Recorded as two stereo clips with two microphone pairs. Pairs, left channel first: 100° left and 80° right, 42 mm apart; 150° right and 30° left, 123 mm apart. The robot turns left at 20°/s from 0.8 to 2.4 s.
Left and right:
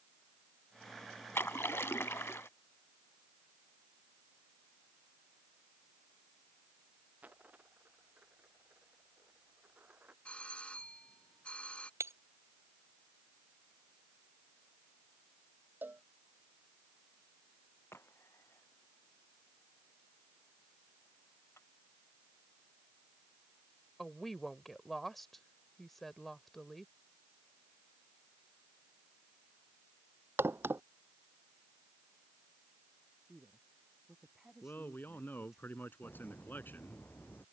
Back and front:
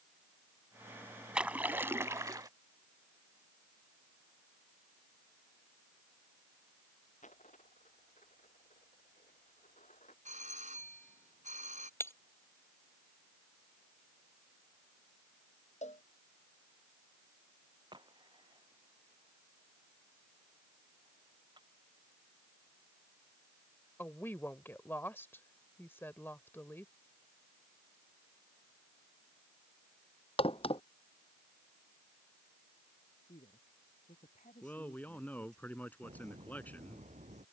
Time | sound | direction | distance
1.4 | a splash | 115° left | ?
7.2 | a dropped coin | 130° right | ?
10.2 | a doorbell | 40° left | ?
12.0 | breaking glass | 75° right | ?
15.8 | a cowbell | 120° right | ?
17.9 | a crack | 85° left | ?
24.0 | a woman speaking | 175° right | ?
30.4 | a crack | 105° right | ?
33.2 | a woman speaking | 160° right | ?
34.6 | a man speaking | 135° left | ?
36.0 | laughter | 60° left | ?